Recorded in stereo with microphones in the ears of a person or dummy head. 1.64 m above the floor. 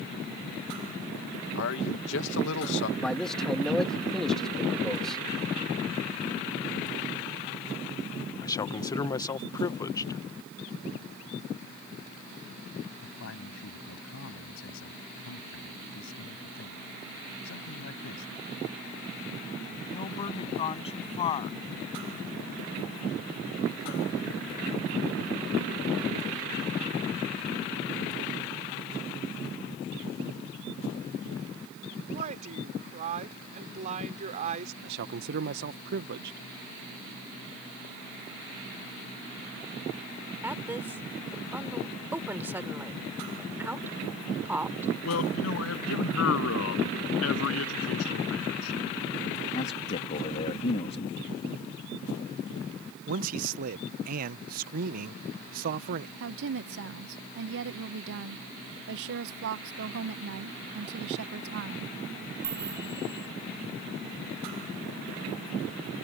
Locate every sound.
1.6 s a man speaking: 70° left (ahead or behind)
3.0 s a man speaking: centre (ahead or behind)
8.4 s a man speaking: 25° left (ahead or behind)
13.0 s a man speaking: 80° left
19.9 s a woman speaking: 35° left (ahead or behind)
32.1 s a woman speaking: 40° right (ahead or behind)
34.8 s a man speaking: 55° right (ahead or behind)
40.4 s a woman speaking: 5° right (ahead or behind)
45.0 s a man speaking: 80° left
49.5 s a man speaking: 35° left (ahead or behind)
53.1 s a man speaking: 45° right (ahead or behind)
56.2 s a woman speaking: 60° right (ahead or behind)
62.4 s a chime: 10° right (ahead or behind)